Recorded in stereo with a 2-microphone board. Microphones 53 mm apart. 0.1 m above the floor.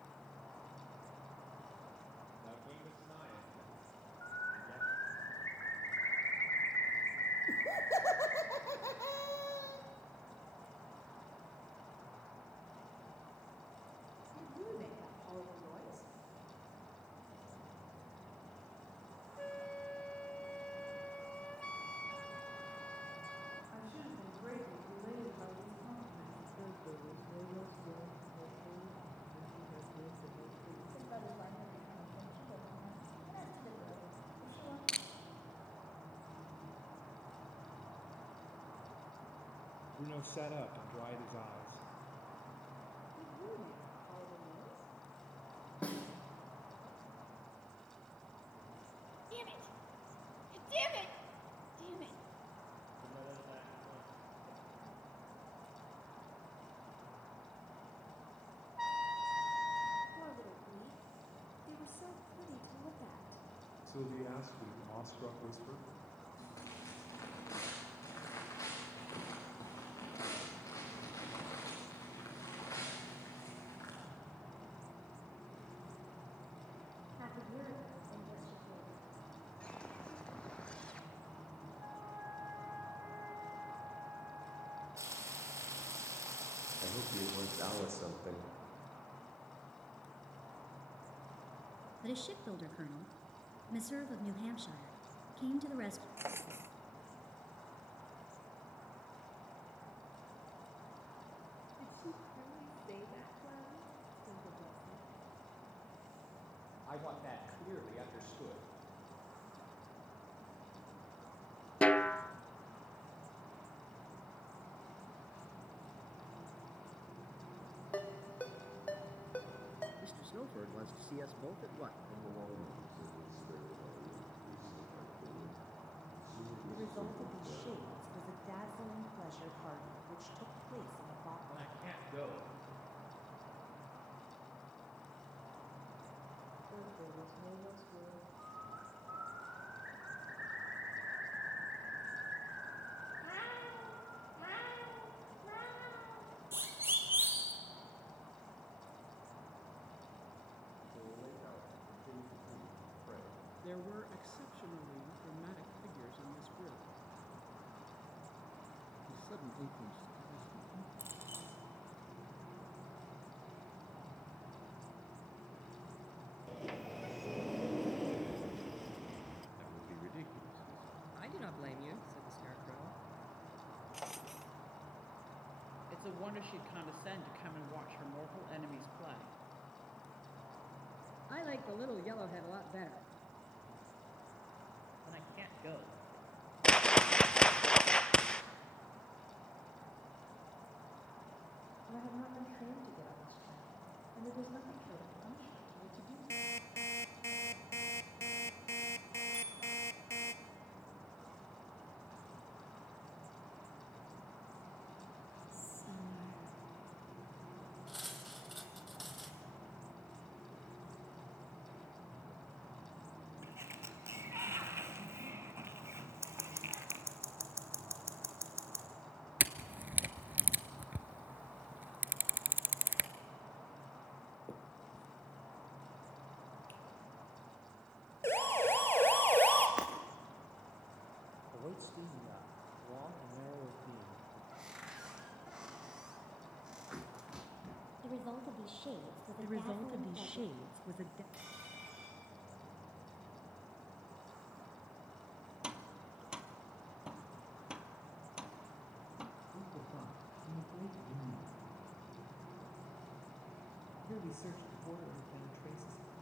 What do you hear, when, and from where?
2.4 s a man speaking: 10° left (ahead or behind), 4 m; by 5.2 s 5° right (ahead or behind), 6.5 m
4.2 s a bird: 65° left (ahead or behind), 5.5 m
7.5 s laughter: 60° left (ahead or behind), 2.5 m
14.3 s a woman speaking: centre (ahead or behind), 7 m
19.4 s a flute: 20° left (ahead or behind), 0.8 m
23.7 s a woman speaking: 40° right (ahead or behind), 9 m
26.6 s a woman speaking: 40° left (ahead or behind), 1.8 m
30.9 s a woman speaking: 60° left (ahead or behind), 8 m
34.9 s crushing: 15° left (ahead or behind), 1.4 m
40.0 s a man speaking: 40° left (ahead or behind), 2.5 m
43.2 s a woman speaking: 65° left (ahead or behind), 3 m
45.8 s a snare drum: 25° left (ahead or behind), 4.5 m
49.3 s a shout: 25° left (ahead or behind), 2.5 m
53.0 s a man speaking: 55° right (ahead or behind), 3.5 m
58.8 s a trumpet: 10° right (ahead or behind), 2 m
60.2 s a woman speaking: 40° left (ahead or behind), 3.5 m
63.9 s a man speaking: 60° left (ahead or behind), 4.5 m
66.4 s tearing paper: 85° left, 9 m
77.2 s a woman speaking: 70° right (ahead or behind), 8 m
79.6 s a whoosh: 20° left (ahead or behind), 2.0 m
81.8 s a flute: 50° right (ahead or behind), 4 m
85.0 s frying: 70° right (ahead or behind), 2.5 m
86.8 s a man speaking: 55° right (ahead or behind), 5 m
92.0 s a woman speaking: centre (ahead or behind), 1.8 m
96.2 s a drawer: 50° right (ahead or behind), 0.6 m
101.8 s a woman speaking: 40° left (ahead or behind), 2 m
106.9 s a man speaking: 20° left (ahead or behind), 5.5 m
111.8 s a snare drum: 25° left (ahead or behind), 0.5 m
117.9 s a ringtone: 30° left (ahead or behind), 2.5 m
120.0 s a man speaking: 25° right (ahead or behind), 1.1 m
122.0 s a man speaking: 65° right (ahead or behind), 4.5 m
126.7 s a woman speaking: centre (ahead or behind), 4 m
131.5 s a man speaking: 25° right (ahead or behind), 5.5 m
136.7 s a woman speaking: 70° right (ahead or behind), 3.5 m
138.4 s a bird: 30° right (ahead or behind), 4.5 m
143.2 s a cat meowing: 65° left (ahead or behind), 6 m
146.5 s a siren: 50° right (ahead or behind), 3.5 m; by 147.5 s 40° right (ahead or behind), 3.5 m
150.8 s a man speaking: 65° left (ahead or behind), 6 m
153.6 s a woman speaking: 15° left (ahead or behind), 1.4 m
159.1 s a man speaking: 20° left (ahead or behind), 1.2 m
161.0 s a clink: 45° right (ahead or behind), 2.5 m
166.5 s a sliding door: centre (ahead or behind), 0.7 m
169.6 s a man speaking: 30° left (ahead or behind), 1.5 m
171.2 s a man speaking: 5° left (ahead or behind), 1.4 m
173.9 s a drawer: 5° right (ahead or behind), 0.7 m
175.9 s a woman speaking: 25° right (ahead or behind), 2 m
181.3 s a woman speaking: 30° left (ahead or behind), 1.4 m
185.1 s a man speaking: 50° right (ahead or behind), 2.5 m
186.6 s a whoosh: 15° left (ahead or behind), 1.0 m
191.9 s a woman speaking: 30° left (ahead or behind), 6 m
196.3 s an alarm clock: 55° left (ahead or behind), 1.1 m
199.3 s a bicycle bell: 15° left (ahead or behind), 8.5 m
205.5 s whispering: 45° left (ahead or behind), 3 m
207.9 s cutlery clinking: centre (ahead or behind), 2.5 m
213.4 s a sliding door: 55° right (ahead or behind), 1.3 m
216.2 s scissors: 60° right (ahead or behind), 1.9 m
219.4 s a camera shutter: 35° right (ahead or behind), 0.7 m
224.5 s a finger snap: 45° left (ahead or behind), 2 m
228.2 s a siren: 50° left (ahead or behind), 2.5 m; by 229.7 s 35° left (ahead or behind), 2.5 m
229.8 s breaking glass: 15° right (ahead or behind), 3.5 m
231.5 s a man speaking: 55° right (ahead or behind), 3 m
234.5 s a cupboard door: 15° right (ahead or behind), 2.5 m
238.0 s a woman speaking: 15° right (ahead or behind), 3 m
239.4 s a woman speaking: 20° right (ahead or behind), 1.1 m
241.3 s dishes clattering: 25° right (ahead or behind), 7.5 m
245.6 s tapping: 20° right (ahead or behind), 1.2 m
249.5 s a man speaking: 20° left (ahead or behind), 4 m
254.1 s a woman speaking: 55° left (ahead or behind), 2.5 m